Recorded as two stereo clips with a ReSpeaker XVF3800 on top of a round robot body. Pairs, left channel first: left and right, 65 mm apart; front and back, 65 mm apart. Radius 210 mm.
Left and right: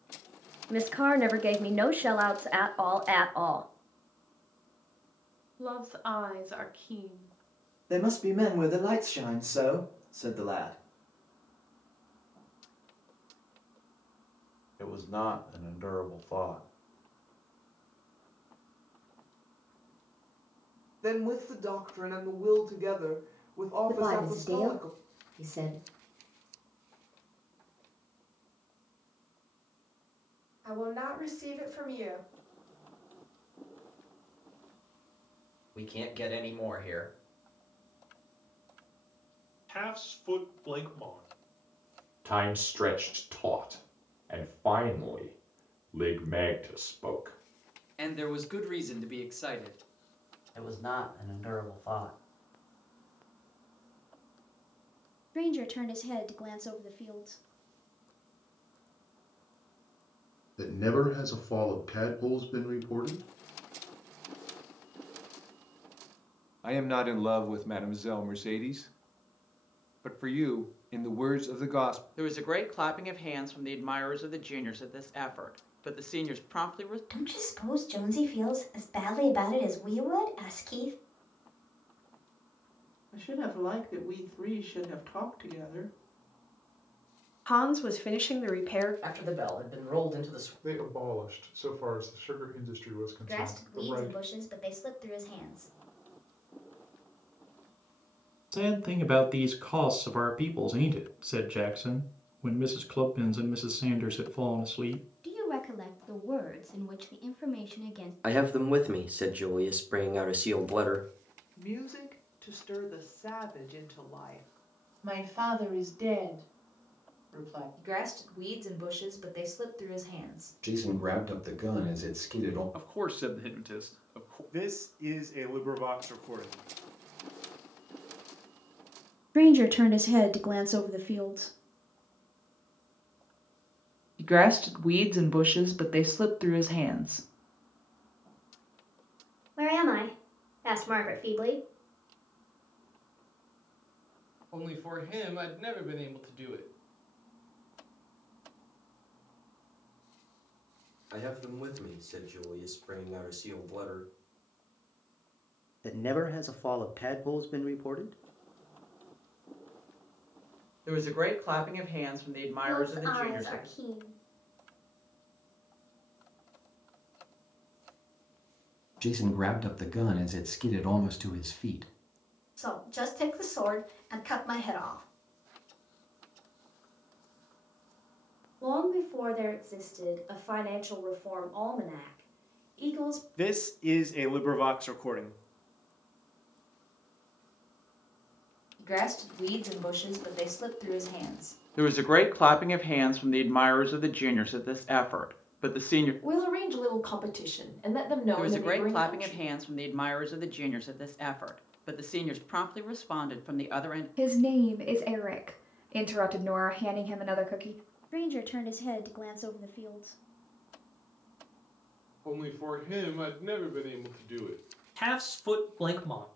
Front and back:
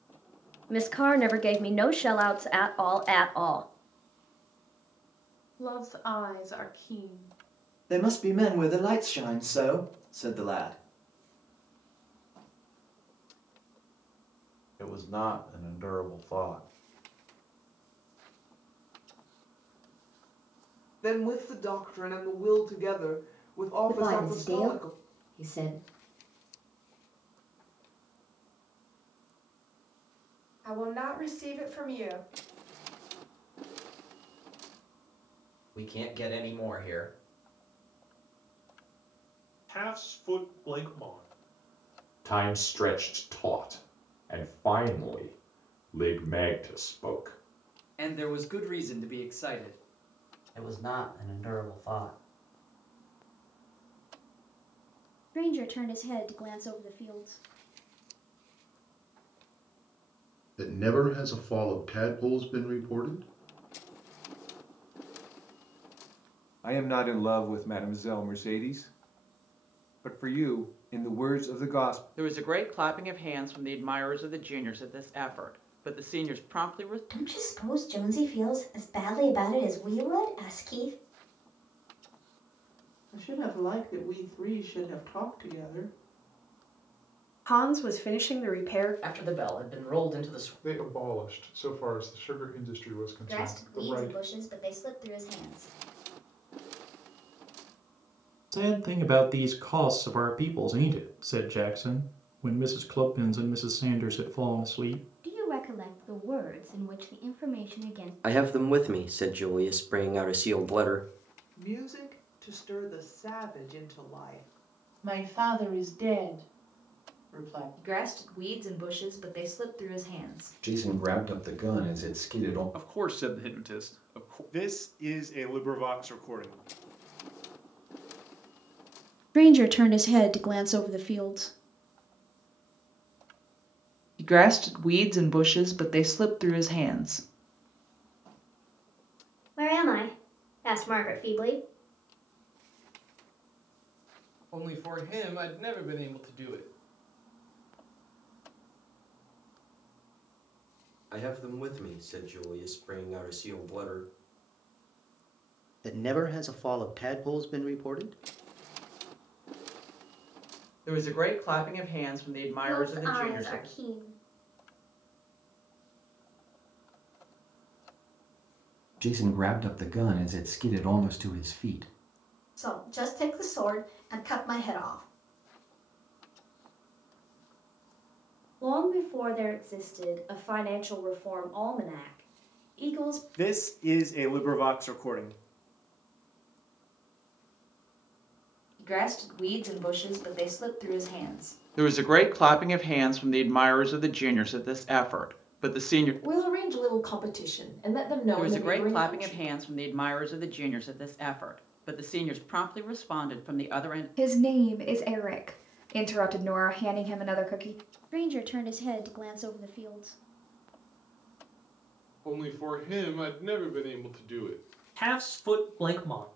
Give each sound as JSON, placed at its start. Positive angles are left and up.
{"t": 0.7, "sound": "a woman speaking", "azimuth_deg": -60, "distance_m": 0.9}
{"t": 5.6, "sound": "a woman speaking", "azimuth_deg": -25, "distance_m": 1.3}
{"t": 7.9, "sound": "a man speaking", "azimuth_deg": -80, "distance_m": 1.9}
{"t": 14.8, "sound": "a man speaking", "azimuth_deg": 40, "distance_m": 2.5}
{"t": 21.0, "sound": "a woman speaking", "azimuth_deg": -55, "distance_m": 1.4}
{"t": 23.9, "sound": "a woman speaking", "azimuth_deg": -60, "distance_m": 1.6}
{"t": 30.6, "sound": "a woman speaking", "azimuth_deg": -100, "distance_m": 2.5}
{"t": 35.8, "sound": "a man speaking", "azimuth_deg": 25, "distance_m": 2.5}
{"t": 39.7, "sound": "a man speaking", "azimuth_deg": 20, "distance_m": 2.0}
{"t": 42.2, "sound": "a man speaking", "azimuth_deg": -30, "distance_m": 1.4}
{"t": 48.0, "sound": "a man speaking", "azimuth_deg": 10, "distance_m": 1.6}
{"t": 50.5, "sound": "a man speaking", "azimuth_deg": 20, "distance_m": 2.5}
{"t": 55.4, "sound": "a woman speaking", "azimuth_deg": 20, "distance_m": 1.2}
{"t": 60.6, "sound": "a man speaking", "azimuth_deg": 70, "distance_m": 2.0}
{"t": 66.6, "sound": "a man speaking", "azimuth_deg": -10, "distance_m": 1.0}
{"t": 72.2, "sound": "a woman speaking", "azimuth_deg": 155, "distance_m": 0.9}
{"t": 77.1, "sound": "a woman speaking", "azimuth_deg": 15, "distance_m": 2.5}
{"t": 83.1, "sound": "a woman speaking", "azimuth_deg": 25, "distance_m": 2.0}
{"t": 87.5, "sound": "a woman speaking", "azimuth_deg": 25, "distance_m": 1.2}
{"t": 89.0, "sound": "a man speaking", "azimuth_deg": -75, "distance_m": 2.0}
{"t": 90.6, "sound": "a man speaking", "azimuth_deg": -60, "distance_m": 1.7}
{"t": 93.2, "sound": "a woman speaking", "azimuth_deg": 15, "distance_m": 2.0}
{"t": 98.5, "sound": "a man speaking", "azimuth_deg": -155, "distance_m": 1.4}
{"t": 105.2, "sound": "a woman speaking", "azimuth_deg": 175, "distance_m": 1.4}
{"t": 108.2, "sound": "a man speaking", "azimuth_deg": -135, "distance_m": 1.0}
{"t": 111.6, "sound": "a woman speaking", "azimuth_deg": 35, "distance_m": 1.7}
{"t": 115.0, "sound": "a man speaking", "azimuth_deg": -130, "distance_m": 2.0}
{"t": 117.8, "sound": "a woman speaking", "azimuth_deg": -115, "distance_m": 2.0}
{"t": 120.6, "sound": "a man speaking", "azimuth_deg": -130, "distance_m": 1.9}
{"t": 122.7, "sound": "a man speaking", "azimuth_deg": -130, "distance_m": 0.9}
{"t": 124.5, "sound": "a man speaking", "azimuth_deg": -80, "distance_m": 1.2}
{"t": 129.3, "sound": "a woman speaking", "azimuth_deg": -100, "distance_m": 1.0}
{"t": 134.2, "sound": "a woman speaking", "azimuth_deg": -110, "distance_m": 1.1}
{"t": 139.6, "sound": "a woman speaking", "azimuth_deg": -45, "distance_m": 1.6}
{"t": 144.5, "sound": "a man speaking", "azimuth_deg": -145, "distance_m": 1.6}
{"t": 151.1, "sound": "a man speaking", "azimuth_deg": -95, "distance_m": 2.0}
{"t": 155.8, "sound": "a man speaking", "azimuth_deg": 75, "distance_m": 0.9}
{"t": 160.9, "sound": "a woman speaking", "azimuth_deg": -45, "distance_m": 1.7}
{"t": 162.7, "sound": "a woman speaking", "azimuth_deg": 65, "distance_m": 2.5}
{"t": 169.0, "sound": "a man speaking", "azimuth_deg": 160, "distance_m": 1.2}
{"t": 172.6, "sound": "a woman speaking", "azimuth_deg": 15, "distance_m": 2.5}
{"t": 178.6, "sound": "a woman speaking", "azimuth_deg": -125, "distance_m": 2.0}
{"t": 183.4, "sound": "a man speaking", "azimuth_deg": 20, "distance_m": 1.0}
{"t": 188.8, "sound": "a woman speaking", "azimuth_deg": 55, "distance_m": 2.0}
{"t": 191.8, "sound": "a woman speaking", "azimuth_deg": 75, "distance_m": 0.9}
{"t": 196.2, "sound": "a woman speaking", "azimuth_deg": 25, "distance_m": 1.9}
{"t": 198.4, "sound": "a woman speaking", "azimuth_deg": 40, "distance_m": 1.0}
{"t": 204.2, "sound": "a woman speaking", "azimuth_deg": -60, "distance_m": 1.4}
{"t": 208.1, "sound": "a woman speaking", "azimuth_deg": 125, "distance_m": 1.0}
{"t": 212.2, "sound": "a man speaking", "azimuth_deg": -100, "distance_m": 1.6}
{"t": 215.0, "sound": "a man speaking", "azimuth_deg": -5, "distance_m": 1.4}